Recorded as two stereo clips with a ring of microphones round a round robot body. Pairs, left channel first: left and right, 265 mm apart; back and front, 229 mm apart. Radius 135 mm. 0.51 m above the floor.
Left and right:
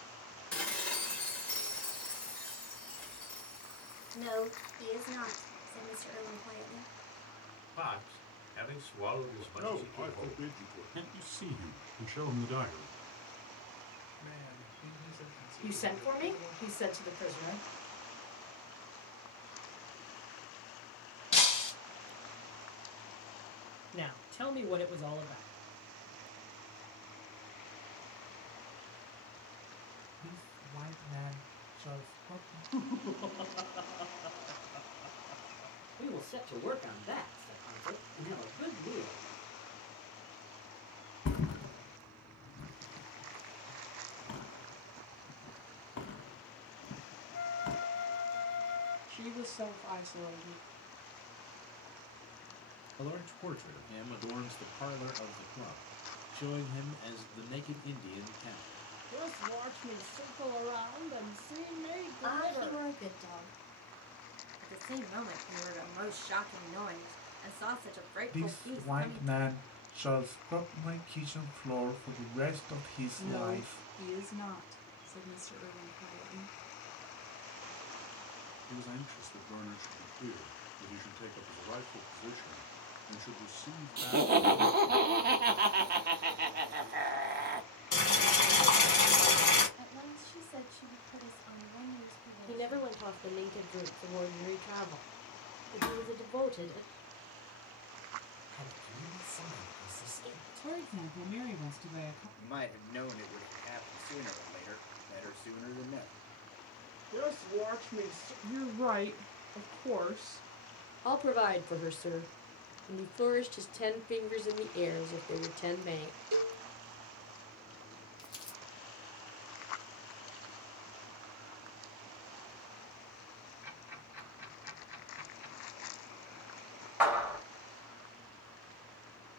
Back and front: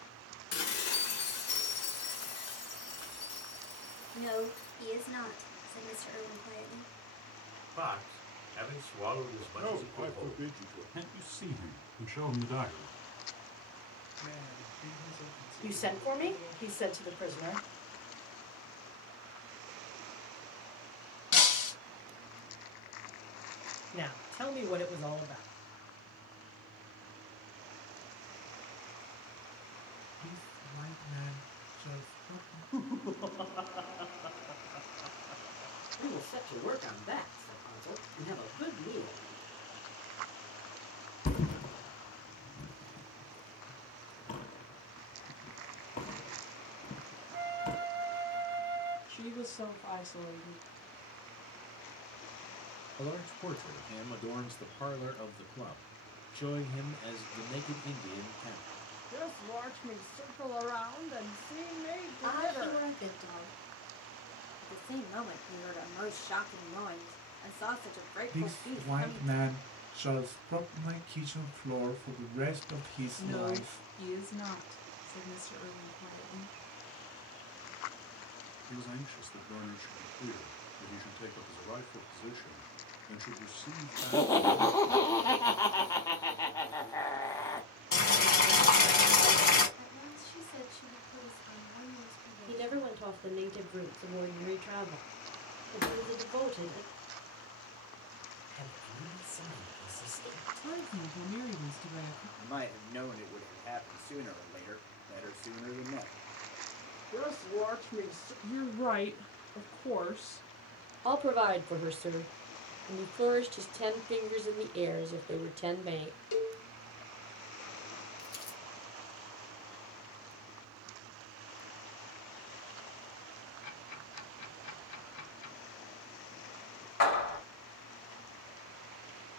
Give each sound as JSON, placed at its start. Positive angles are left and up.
{"t": 0.5, "sound": "dishes clattering", "azimuth_deg": 175, "distance_m": 1.1}
{"t": 4.1, "sound": "a woman speaking", "azimuth_deg": -175, "distance_m": 2.0}
{"t": 7.8, "sound": "a man speaking", "azimuth_deg": 70, "distance_m": 1.8}
{"t": 9.4, "sound": "a man speaking", "azimuth_deg": 35, "distance_m": 0.8}
{"t": 10.9, "sound": "a man speaking", "azimuth_deg": -80, "distance_m": 1.1}
{"t": 14.2, "sound": "a man speaking", "azimuth_deg": 145, "distance_m": 1.6}
{"t": 15.6, "sound": "a woman speaking", "azimuth_deg": 140, "distance_m": 1.8}
{"t": 21.3, "sound": "breaking glass", "azimuth_deg": 160, "distance_m": 1.5}
{"t": 23.9, "sound": "a woman speaking", "azimuth_deg": 115, "distance_m": 0.9}
{"t": 30.2, "sound": "a man speaking", "azimuth_deg": -155, "distance_m": 3.0}
{"t": 32.7, "sound": "laughter", "azimuth_deg": 120, "distance_m": 0.7}
{"t": 36.0, "sound": "a man speaking", "azimuth_deg": 150, "distance_m": 1.5}
{"t": 41.2, "sound": "a thud", "azimuth_deg": 130, "distance_m": 0.5}
{"t": 47.3, "sound": "a flute", "azimuth_deg": 45, "distance_m": 0.7}
{"t": 49.1, "sound": "a woman speaking", "azimuth_deg": -165, "distance_m": 1.0}
{"t": 53.0, "sound": "a man speaking", "azimuth_deg": 135, "distance_m": 1.0}
{"t": 59.1, "sound": "a woman speaking", "azimuth_deg": -105, "distance_m": 0.6}
{"t": 62.2, "sound": "a woman speaking", "azimuth_deg": 145, "distance_m": 1.7}
{"t": 64.6, "sound": "a woman speaking", "azimuth_deg": -110, "distance_m": 1.0}
{"t": 68.3, "sound": "a man speaking", "azimuth_deg": -10, "distance_m": 0.9}
{"t": 73.2, "sound": "a woman speaking", "azimuth_deg": 165, "distance_m": 1.5}
{"t": 78.7, "sound": "a man speaking", "azimuth_deg": 150, "distance_m": 1.1}
{"t": 84.0, "sound": "laughter", "azimuth_deg": -110, "distance_m": 0.7}
{"t": 87.9, "sound": "boiling", "azimuth_deg": 140, "distance_m": 2.0}
{"t": 89.8, "sound": "a woman speaking", "azimuth_deg": -170, "distance_m": 2.5}
{"t": 92.5, "sound": "a woman speaking", "azimuth_deg": 30, "distance_m": 0.9}
{"t": 95.8, "sound": "a thud", "azimuth_deg": 130, "distance_m": 1.0}
{"t": 98.5, "sound": "a man speaking", "azimuth_deg": -155, "distance_m": 1.8}
{"t": 100.6, "sound": "a woman speaking", "azimuth_deg": 155, "distance_m": 3.0}
{"t": 102.4, "sound": "a man speaking", "azimuth_deg": 105, "distance_m": 1.2}
{"t": 107.1, "sound": "a woman speaking", "azimuth_deg": -115, "distance_m": 1.1}
{"t": 108.4, "sound": "a woman speaking", "azimuth_deg": -155, "distance_m": 0.7}
{"t": 111.0, "sound": "a woman speaking", "azimuth_deg": 50, "distance_m": 0.8}
{"t": 116.3, "sound": "a cowbell", "azimuth_deg": -145, "distance_m": 0.5}
{"t": 118.2, "sound": "crumpling", "azimuth_deg": 155, "distance_m": 1.4}
{"t": 123.6, "sound": "ticking", "azimuth_deg": -170, "distance_m": 1.3}
{"t": 127.0, "sound": "a clap", "azimuth_deg": -175, "distance_m": 2.0}